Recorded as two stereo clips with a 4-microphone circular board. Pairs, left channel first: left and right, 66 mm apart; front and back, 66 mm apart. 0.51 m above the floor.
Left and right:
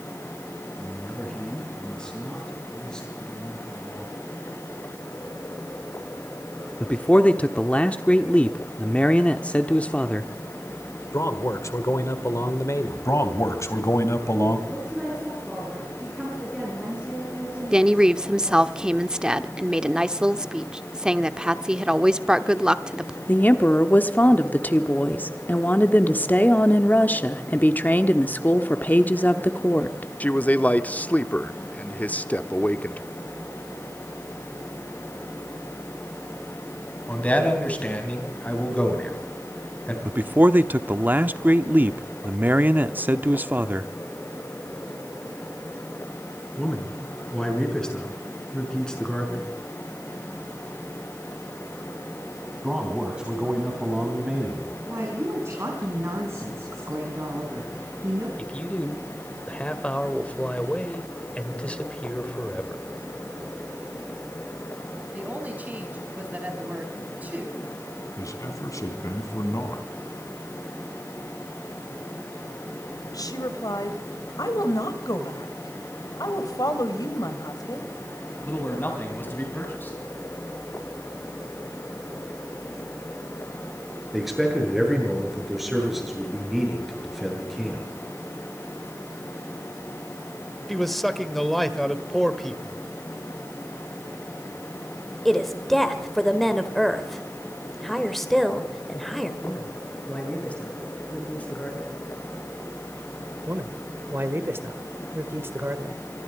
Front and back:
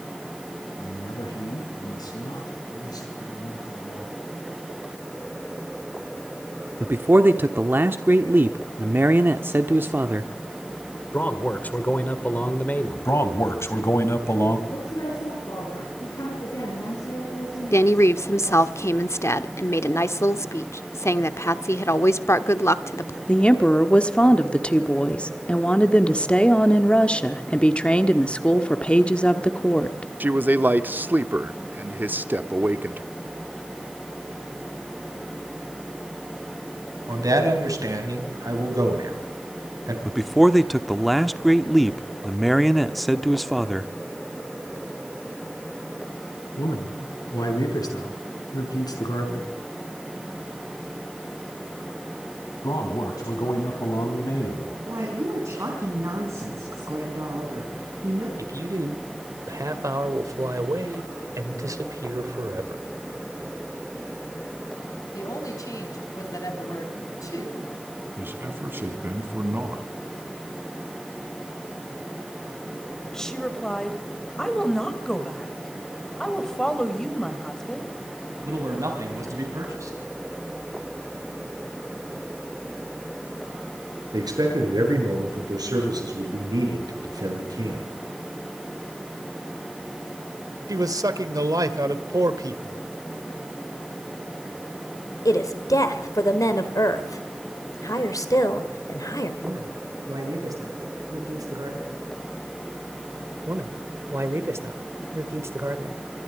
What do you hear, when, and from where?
0.8 s a man speaking: 15° left, 4.5 m; by 4.1 s 10° left, 9.5 m
6.8 s a man speaking: 145° left, 0.9 m
11.1 s a man speaking: 60° left, 1.9 m
13.1 s a man speaking: 50° left, 2.5 m
14.7 s a woman speaking: 10° right, 8 m
17.7 s a woman speaking: 15° right, 0.9 m
23.3 s a woman speaking: 55° left, 1.1 m
30.2 s a man speaking: 140° left, 1.0 m
37.1 s a man speaking: 160° left, 4.5 m
40.0 s a man speaking: 85° right, 0.7 m
46.6 s a man speaking: 10° left, 5.5 m
52.6 s a man speaking: 10° right, 4 m
54.9 s a woman speaking: 140° right, 4.5 m
58.4 s a man speaking: 160° left, 2.0 m
65.1 s a woman speaking: 25° right, 4.5 m
68.2 s a man speaking: 125° left, 3.5 m
73.1 s a woman speaking: 85° left, 2.5 m
78.5 s a man speaking: 150° left, 3.5 m
84.1 s a man speaking: 175° right, 8 m
90.7 s a man speaking: straight behind, 1.6 m
95.2 s a woman speaking: 5° left, 2 m
99.4 s a man speaking: 160° left, 7 m
103.5 s a man speaking: 140° right, 1.8 m